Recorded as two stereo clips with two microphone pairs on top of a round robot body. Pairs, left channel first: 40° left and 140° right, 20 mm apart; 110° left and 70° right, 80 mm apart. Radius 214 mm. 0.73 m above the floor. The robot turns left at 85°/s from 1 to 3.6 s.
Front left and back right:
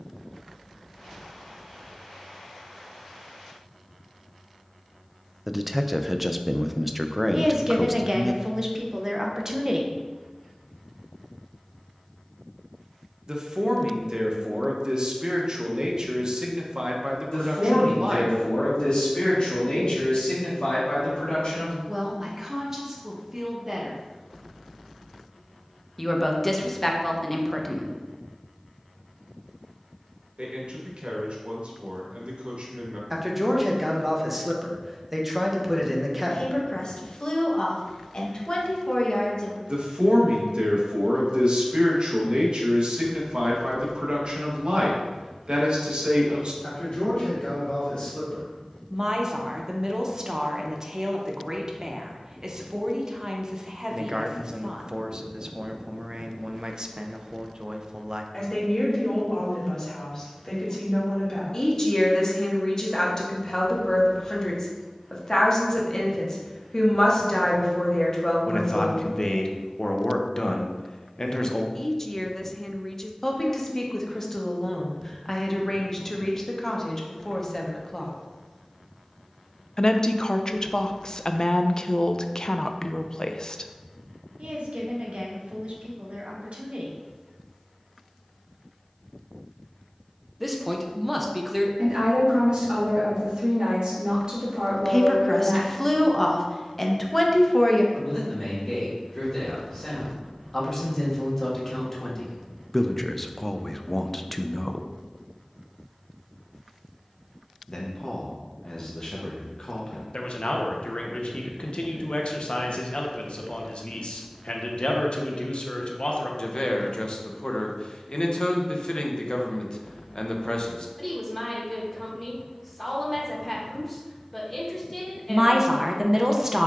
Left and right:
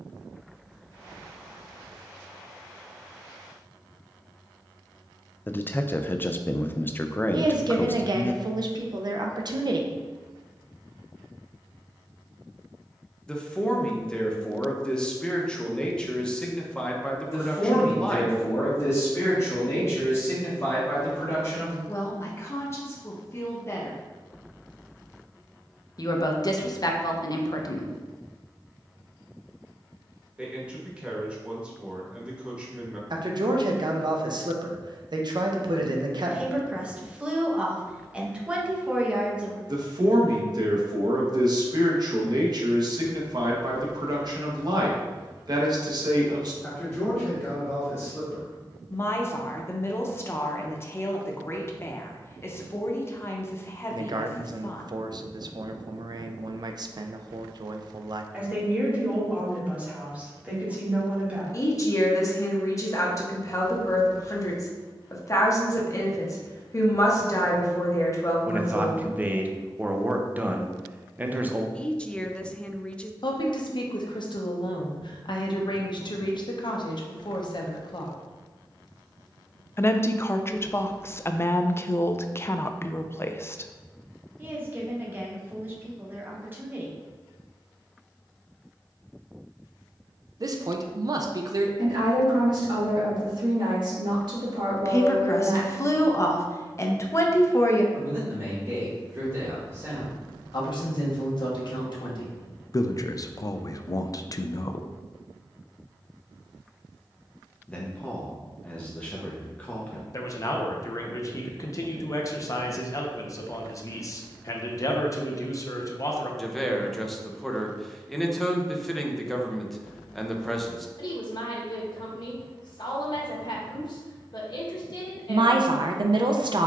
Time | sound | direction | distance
5.5 | a man speaking | 125° left | 0.5 m
7.3 | a woman speaking | 70° right | 0.6 m
13.3 | a man speaking | straight behind | 0.8 m
17.3 | a man speaking | 60° left | 1.5 m
21.9 | a woman speaking | 155° left | 0.8 m
26.0 | a woman speaking | 115° left | 0.8 m
30.4 | a man speaking | 145° right | 1.2 m
33.1 | a man speaking | 50° right | 0.8 m
36.2 | a woman speaking | 10° left | 1.0 m
39.7 | a man speaking | 100° right | 1.0 m
46.6 | a man speaking | 40° left | 2.0 m
48.9 | a woman speaking | 160° left | 0.8 m
53.9 | a man speaking | 85° right | 0.5 m
58.3 | a woman speaking | 5° left | 1.8 m
61.5 | a woman speaking | 85° left | 1.2 m
68.5 | a man speaking | straight ahead | 0.7 m
71.7 | a woman speaking | 55° left | 0.6 m
73.2 | a woman speaking | 110° left | 0.9 m
79.8 | a woman speaking | 65° left | 0.5 m
84.4 | a woman speaking | 135° right | 1.0 m
90.4 | a man speaking | 40° right | 0.6 m
91.8 | a woman speaking | 90° right | 1.8 m
94.8 | a woman speaking | 100° left | 0.8 m
97.9 | a man speaking | 20° right | 1.8 m
100.5 | a man speaking | 105° left | 1.5 m
102.7 | a man speaking | 110° left | 0.5 m
107.7 | a man speaking | 50° left | 0.9 m
110.1 | a man speaking | 65° left | 0.8 m
116.4 | a man speaking | 25° left | 0.8 m
121.0 | a woman speaking | 115° left | 1.2 m
125.3 | a woman speaking | 65° right | 0.6 m